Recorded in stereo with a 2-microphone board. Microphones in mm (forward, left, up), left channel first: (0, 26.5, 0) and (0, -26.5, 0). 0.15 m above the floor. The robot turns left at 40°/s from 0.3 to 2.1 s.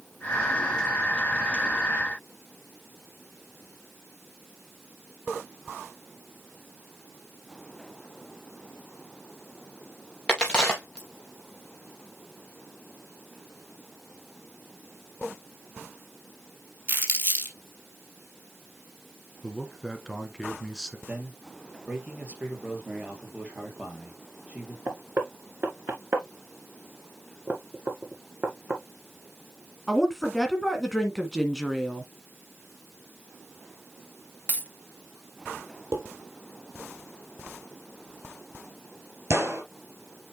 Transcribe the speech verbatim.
The look that dog gave me sick. Then, breaking a sprig of rosemary off a bush hard by, she was... I won't forget about the drink of ginger ale.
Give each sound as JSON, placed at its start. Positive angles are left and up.
{"t": 10.3, "sound": "a crack", "side_deg": 15, "distance_m": 3.5}
{"t": 16.9, "sound": "crumpling", "side_deg": -35, "distance_m": 3.5}
{"t": 19.4, "sound": "a man speaking", "side_deg": 0, "distance_m": 1.5}
{"t": 21.1, "sound": "a man speaking", "side_deg": -20, "distance_m": 3.0}
{"t": 24.9, "sound": "knocking", "side_deg": -35, "distance_m": 1.7}
{"t": 29.9, "sound": "a woman speaking", "side_deg": 5, "distance_m": 1.7}
{"t": 34.5, "sound": "a dropped coin", "side_deg": 25, "distance_m": 1.4}
{"t": 35.9, "sound": "dishes clattering", "side_deg": -50, "distance_m": 2.5}
{"t": 39.3, "sound": "a gunshot", "side_deg": -50, "distance_m": 3.0}